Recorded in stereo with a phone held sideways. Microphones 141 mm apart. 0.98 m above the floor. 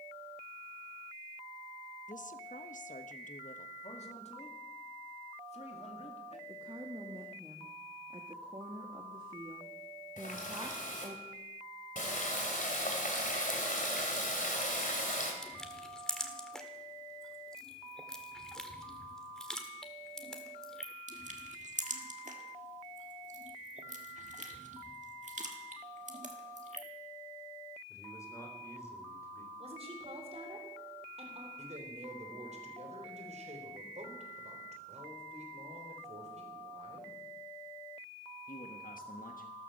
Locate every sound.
2.1 s a woman speaking: 65° left (ahead or behind), 1.0 m
3.8 s a man speaking: 50° left (ahead or behind), 2.5 m
6.5 s a woman speaking: 35° right (ahead or behind), 1.4 m
10.2 s a running tap: 70° left (ahead or behind), 3 m
15.4 s crushing: 5° left (ahead or behind), 1.6 m
21.1 s crushing: 60° right (ahead or behind), 1.7 m
27.9 s a man speaking: 20° left (ahead or behind), 3.5 m
29.6 s a woman speaking: 45° right (ahead or behind), 3.5 m
31.6 s a man speaking: 55° right (ahead or behind), 3.5 m
38.5 s a man speaking: 80° left, 1.2 m